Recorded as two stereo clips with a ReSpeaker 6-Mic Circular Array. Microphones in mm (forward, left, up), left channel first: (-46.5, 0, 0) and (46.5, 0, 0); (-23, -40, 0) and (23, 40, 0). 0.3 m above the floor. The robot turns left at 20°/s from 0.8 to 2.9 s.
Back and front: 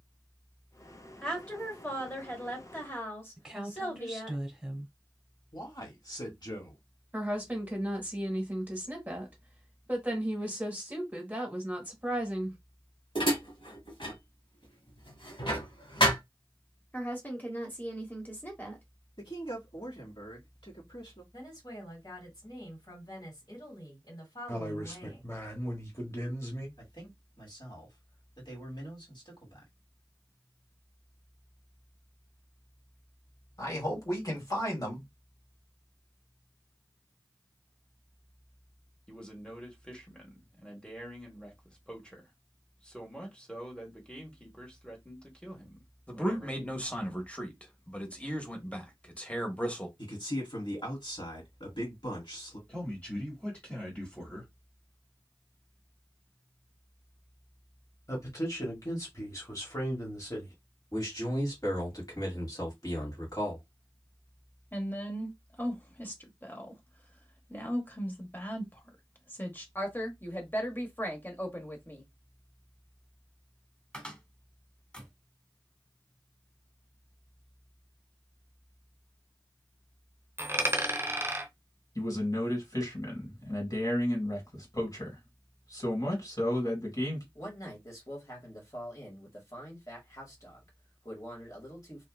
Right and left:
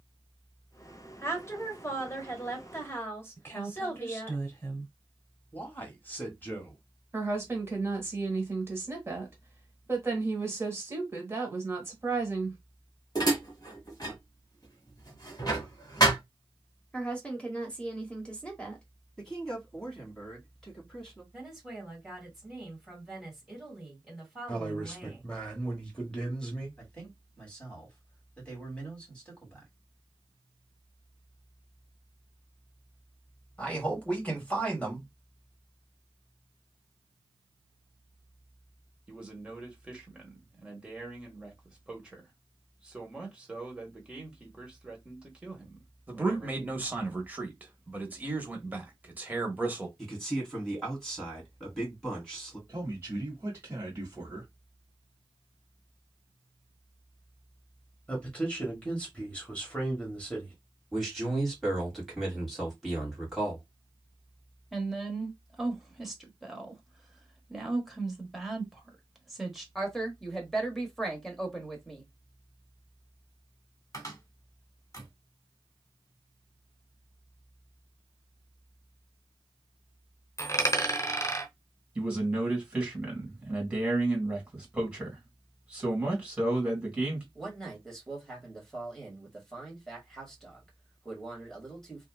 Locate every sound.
1.2 s a woman speaking: 115° right, 1.3 m; by 4.4 s 150° right, 1.3 m
3.4 s a woman speaking: 80° right, 1.2 m
5.5 s a man speaking: straight behind, 1.2 m
7.1 s a woman speaking: 50° left, 1.3 m
13.2 s dishes clattering: 160° right, 1.5 m
16.9 s a woman speaking: 165° right, 1.1 m
19.2 s a man speaking: 155° left, 2 m
21.3 s a woman speaking: 150° left, 2.5 m
24.5 s a man speaking: 175° left, 1.1 m
26.8 s a man speaking: 165° left, 2.5 m
33.6 s a man speaking: 175° left, 1.7 m
39.1 s a man speaking: 120° left, 1.3 m
46.1 s a man speaking: 115° left, 1.0 m
50.0 s a man speaking: 155° left, 2.5 m
52.7 s a man speaking: 115° left, 1.5 m
58.1 s a man speaking: 175° left, 1.2 m
60.9 s a man speaking: 150° left, 2 m
64.7 s a woman speaking: 150° left, 1.0 m
69.8 s a woman speaking: 165° left, 0.9 m
73.9 s a cupboard door: 110° right, 1.2 m
80.4 s a dropped coin: 65° right, 0.7 m
82.0 s a man speaking: 135° left, 2 m
87.3 s a man speaking: 160° left, 1.7 m